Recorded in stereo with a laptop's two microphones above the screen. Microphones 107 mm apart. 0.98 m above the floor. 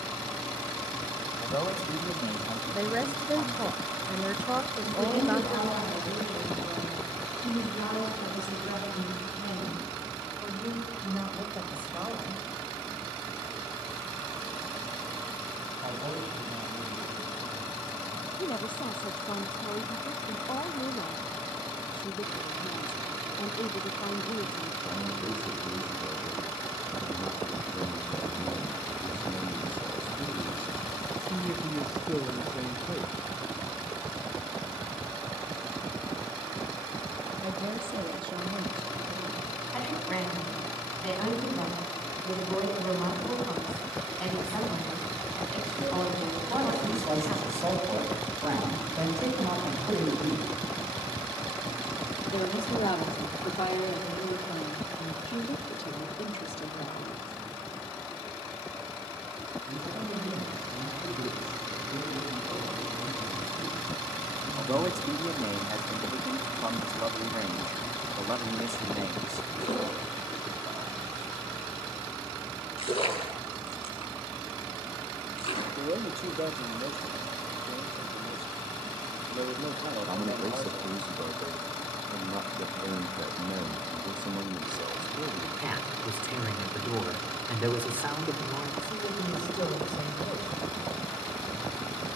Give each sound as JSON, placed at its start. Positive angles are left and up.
{"t": 1.4, "sound": "a man speaking", "side_deg": 40, "distance_m": 4.5}
{"t": 2.7, "sound": "a woman speaking", "side_deg": -15, "distance_m": 0.6}
{"t": 4.8, "sound": "a woman speaking", "side_deg": 40, "distance_m": 9.5}
{"t": 10.4, "sound": "a woman speaking", "side_deg": -15, "distance_m": 3.5}
{"t": 15.8, "sound": "a man speaking", "side_deg": -70, "distance_m": 6.0}
{"t": 18.4, "sound": "a woman speaking", "side_deg": 50, "distance_m": 0.6}
{"t": 24.8, "sound": "a man speaking", "side_deg": 50, "distance_m": 9.5}
{"t": 31.2, "sound": "a man speaking", "side_deg": -5, "distance_m": 0.8}
{"t": 37.4, "sound": "a woman speaking", "side_deg": -55, "distance_m": 2.0}
{"t": 39.7, "sound": "a woman speaking", "side_deg": 5, "distance_m": 7.5}
{"t": 46.5, "sound": "a man speaking", "side_deg": -30, "distance_m": 7.0}
{"t": 52.3, "sound": "a woman speaking", "side_deg": 65, "distance_m": 2.5}
{"t": 55.3, "sound": "a woman speaking", "side_deg": 70, "distance_m": 2.0}
{"t": 59.7, "sound": "a man speaking", "side_deg": -35, "distance_m": 8.5}
{"t": 64.6, "sound": "a man speaking", "side_deg": -30, "distance_m": 2.0}
{"t": 69.6, "sound": "a splash", "side_deg": 65, "distance_m": 9.5}
{"t": 75.8, "sound": "a man speaking", "side_deg": -75, "distance_m": 1.7}
{"t": 80.0, "sound": "a man speaking", "side_deg": -45, "distance_m": 1.4}
{"t": 85.6, "sound": "a man speaking", "side_deg": -15, "distance_m": 4.0}
{"t": 88.8, "sound": "a man speaking", "side_deg": 45, "distance_m": 6.0}